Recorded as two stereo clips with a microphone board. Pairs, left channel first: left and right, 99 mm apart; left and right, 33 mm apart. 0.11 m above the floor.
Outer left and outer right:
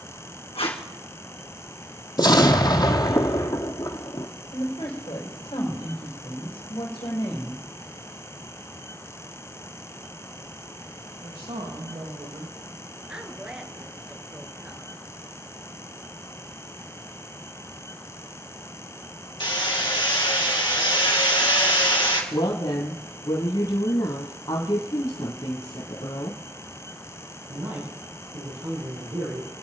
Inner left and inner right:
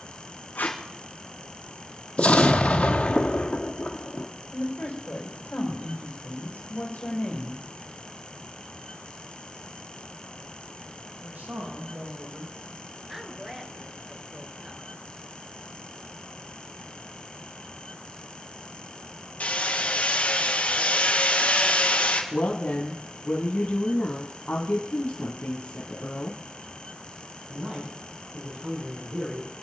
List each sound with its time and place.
0.6 s tape being pulled: 75° left (ahead or behind), 3 m
2.2 s an explosion: 45° left (ahead or behind), 1.1 m
4.5 s a woman speaking: 65° left (ahead or behind), 5 m
11.2 s a woman speaking: 65° right (ahead or behind), 6 m
13.1 s a woman speaking: 10° right (ahead or behind), 2 m
19.4 s hammering: 55° left (ahead or behind), 2.5 m
22.3 s a woman speaking: 45° left (ahead or behind), 2.5 m
27.5 s a man speaking: 45° right (ahead or behind), 6 m